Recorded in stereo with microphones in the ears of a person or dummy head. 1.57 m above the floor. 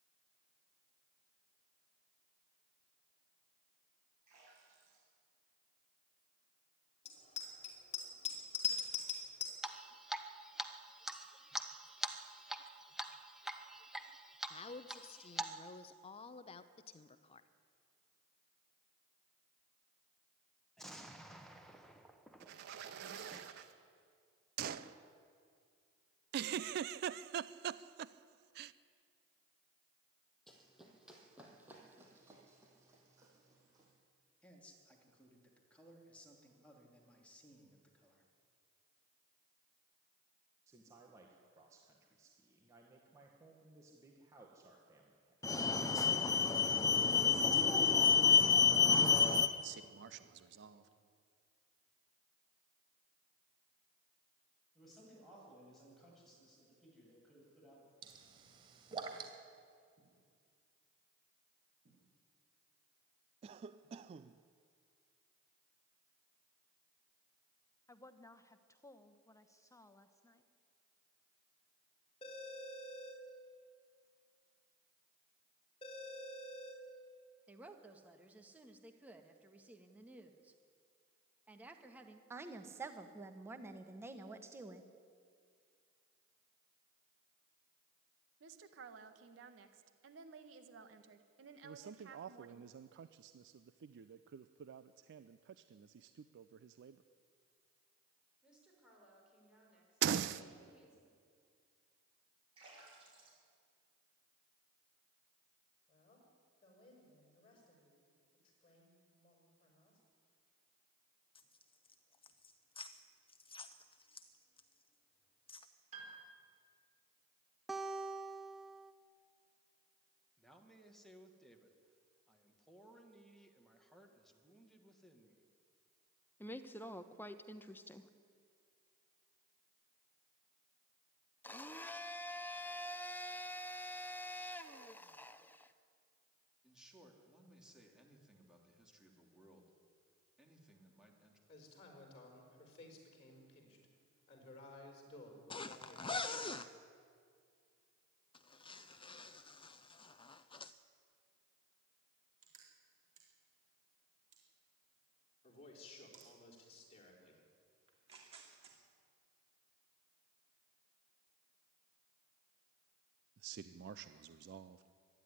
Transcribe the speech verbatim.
Clouds of steam rose all about the timber cart. Hence, I concluded that the color is something other than my seeing of the color. Since I like cross-country skiing, I make my home in this big house our family has. The city marshal was resolved. There was something awful in his unconsciousness of the figure that could have put out. I would not have told what I saw last night. They wrote those letters as soon as they could after receiving the news. And after having... I know several who have more money than they know what to do with. Mister Carlyle came down next, and then Lady Isabel entered, in an elegant half-mourning... There was something awful in his unconsciousness of the figure that could have put out its hand and touched him as he stooped over his labor. Mister Carlyle came down next, and Lady Isabel... Well, don't wait a minute, the rest of you, exclaimed Montparnasse. Now may I say with David, I am poor and needy, and my heart is wounded within me. It makes it all quite interesting. In short, one may say anything about the history of the world, anything that might enter. As time went on, her face became pinched, and her eyes dull. Her voice shook almost hysterically. The city marshal was resolved.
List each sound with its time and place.
4.3 s a splash: 55° right (ahead or behind), 10 m
7.0 s a bicycle bell: 35° left (ahead or behind), 3 m
9.6 s dripping: centre (ahead or behind), 1.1 m
14.5 s a woman speaking: 40° left (ahead or behind), 0.8 m
20.8 s an explosion: centre (ahead or behind), 1.2 m
22.4 s a squeak: 65° right (ahead or behind), 1.3 m
24.6 s a gunshot: 60° right (ahead or behind), 0.9 m
26.3 s a giggle: 65° right (ahead or behind), 0.6 m
30.5 s running footsteps: 5° left (ahead or behind), 3.5 m; by 33.9 s 25° right (ahead or behind), 6 m
34.4 s a man speaking: 5° left (ahead or behind), 3.5 m
40.7 s a man speaking: 20° right (ahead or behind), 1.8 m
45.4 s a fire alarm: 10° left (ahead or behind), 0.8 m
49.6 s a man speaking: 70° right (ahead or behind), 1.5 m
54.8 s a man speaking: centre (ahead or behind), 9 m
58.0 s a pop: 30° right (ahead or behind), 2.5 m
60.0 s footsteps: 55° right (ahead or behind), 9.5 m; by 64.0 s 60° right (ahead or behind), 13.5 m
63.4 s a cough: 35° right (ahead or behind), 0.5 m
67.9 s a woman speaking: 20° left (ahead or behind), 1.0 m
72.2 s a phone ringing: 35° left (ahead or behind), 3.5 m
77.5 s a woman speaking: 10° right (ahead or behind), 1.7 m
82.3 s a woman speaking: 15° right (ahead or behind), 1.5 m
88.4 s a woman speaking: 80° right, 1.6 m
91.6 s a man speaking: 70° right (ahead or behind), 0.6 m
98.4 s a woman speaking: 5° right (ahead or behind), 6 m
100.0 s a door slam: 65° right (ahead or behind), 0.8 m
102.6 s a splash: 35° right (ahead or behind), 9.5 m
105.9 s a woman speaking: 30° left (ahead or behind), 6.5 m
111.3 s tearing paper: 30° left (ahead or behind), 0.8 m
115.9 s a piano: 45° right (ahead or behind), 5 m
117.7 s a guitar: centre (ahead or behind), 0.7 m
120.4 s a man speaking: centre (ahead or behind), 1.9 m
126.4 s a woman speaking: 10° left (ahead or behind), 1.0 m
131.4 s a blender: 10° left (ahead or behind), 0.8 m
136.6 s a man speaking: 5° right (ahead or behind), 3 m
141.5 s a man speaking: 35° left (ahead or behind), 5 m
145.5 s a zipper: 20° left (ahead or behind), 0.6 m
152.4 s crushing: 45° right (ahead or behind), 4 m
155.4 s a man speaking: 35° left (ahead or behind), 4.5 m
157.9 s tearing paper: 35° right (ahead or behind), 2.5 m
163.4 s a man speaking: 65° right (ahead or behind), 0.6 m